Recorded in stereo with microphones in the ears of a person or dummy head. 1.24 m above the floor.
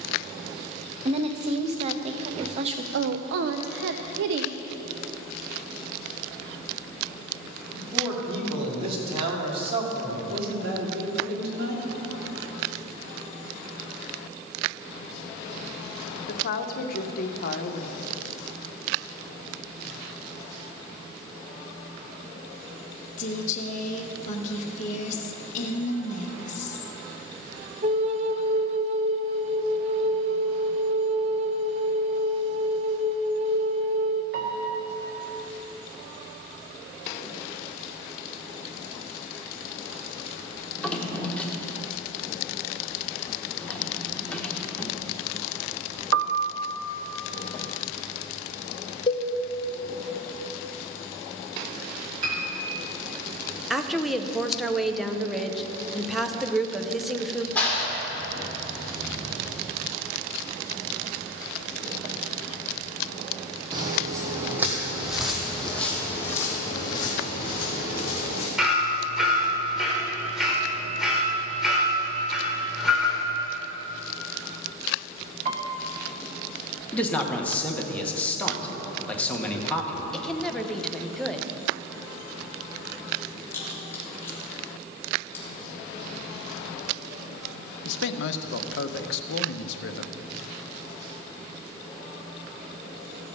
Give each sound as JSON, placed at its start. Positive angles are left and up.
{"t": 1.1, "sound": "a woman speaking", "side_deg": -40, "distance_m": 0.8}
{"t": 2.9, "sound": "a woman speaking", "side_deg": -75, "distance_m": 0.5}
{"t": 7.7, "sound": "a man speaking", "side_deg": -35, "distance_m": 2.5}
{"t": 10.3, "sound": "a woman speaking", "side_deg": -60, "distance_m": 3.0}
{"t": 16.3, "sound": "a woman speaking", "side_deg": 50, "distance_m": 0.7}
{"t": 23.2, "sound": "a woman speaking", "side_deg": 45, "distance_m": 1.1}
{"t": 27.8, "sound": "a flute", "side_deg": -35, "distance_m": 0.7}
{"t": 34.3, "sound": "a piano", "side_deg": -70, "distance_m": 1.4}
{"t": 40.7, "sound": "a drawer", "side_deg": 5, "distance_m": 1.2}
{"t": 46.1, "sound": "a piano", "side_deg": -80, "distance_m": 0.6}
{"t": 49.1, "sound": "a cowbell", "side_deg": 30, "distance_m": 1.5}
{"t": 52.2, "sound": "a piano", "side_deg": -25, "distance_m": 3.5}
{"t": 53.7, "sound": "a woman speaking", "side_deg": 0, "distance_m": 0.7}
{"t": 57.5, "sound": "a clap", "side_deg": 10, "distance_m": 3.0}
{"t": 63.7, "sound": "footsteps", "side_deg": -25, "distance_m": 2.5}
{"t": 68.6, "sound": "hammering", "side_deg": -5, "distance_m": 2.5}
{"t": 75.5, "sound": "a piano", "side_deg": -40, "distance_m": 1.0}
{"t": 76.9, "sound": "a man speaking", "side_deg": 10, "distance_m": 1.4}
{"t": 80.1, "sound": "a woman speaking", "side_deg": 5, "distance_m": 0.8}
{"t": 83.5, "sound": "a crack", "side_deg": 15, "distance_m": 3.0}
{"t": 87.8, "sound": "a man speaking", "side_deg": 70, "distance_m": 0.7}